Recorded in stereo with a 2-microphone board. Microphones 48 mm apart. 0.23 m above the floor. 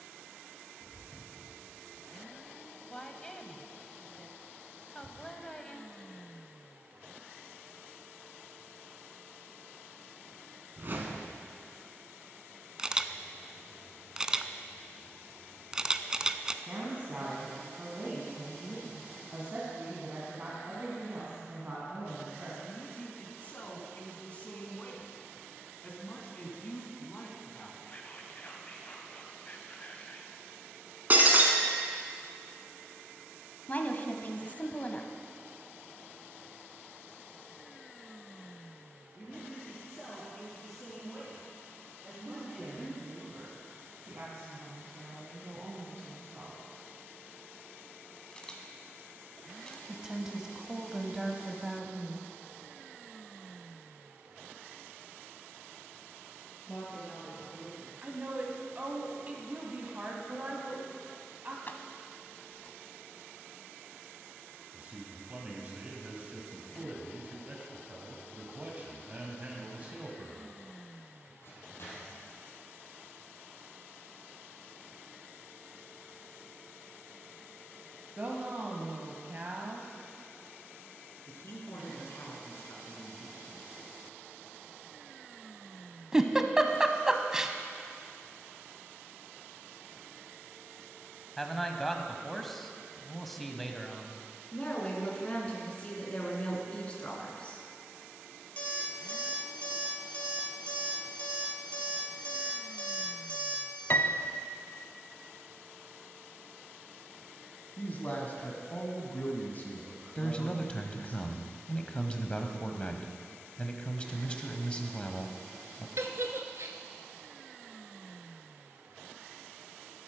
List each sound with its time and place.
0.8 s footsteps: 80° right, 4.5 m; by 2.6 s 60° right (ahead or behind), 4.5 m
2.9 s a woman speaking: 15° left (ahead or behind), 0.9 m
5.0 s ticking: 60° left (ahead or behind), 5.5 m
10.8 s a whoosh: 45° right (ahead or behind), 1.4 m
12.8 s a camera shutter: 15° right (ahead or behind), 0.5 m
16.7 s a man speaking: 40° right (ahead or behind), 2 m
22.6 s a man speaking: 30° left (ahead or behind), 2.5 m
27.8 s whispering: 35° left (ahead or behind), 1.7 m
31.1 s breaking glass: 35° right (ahead or behind), 1.4 m
33.7 s a woman speaking: 35° left (ahead or behind), 1.1 m
39.1 s a man speaking: 5° left (ahead or behind), 5 m
42.2 s a woman speaking: 50° right (ahead or behind), 2.5 m
48.3 s a camera shutter: 15° left (ahead or behind), 1.5 m
49.9 s a woman speaking: 15° right (ahead or behind), 1.2 m
56.7 s a woman speaking: centre (ahead or behind), 5.5 m
58.0 s a woman speaking: 30° right (ahead or behind), 2.0 m
61.7 s keys jangling: 45° left (ahead or behind), 0.8 m
64.7 s a man speaking: 30° right (ahead or behind), 1.8 m
71.4 s a microwave: 60° left (ahead or behind), 6 m
78.2 s a woman speaking: 35° right (ahead or behind), 1.1 m
81.3 s a man speaking: 65° left (ahead or behind), 2.5 m
86.1 s a giggle: 10° right (ahead or behind), 0.7 m
91.4 s a man speaking: 5° left (ahead or behind), 1.1 m
94.5 s a woman speaking: 25° left (ahead or behind), 2.5 m
98.6 s an alarm clock: 30° left (ahead or behind), 2.5 m
103.9 s a piano: 55° left (ahead or behind), 0.6 m
107.8 s a man speaking: 40° left (ahead or behind), 1.5 m
110.2 s a man speaking: 25° left (ahead or behind), 1.0 m
116.0 s a giggle: 70° right (ahead or behind), 0.9 m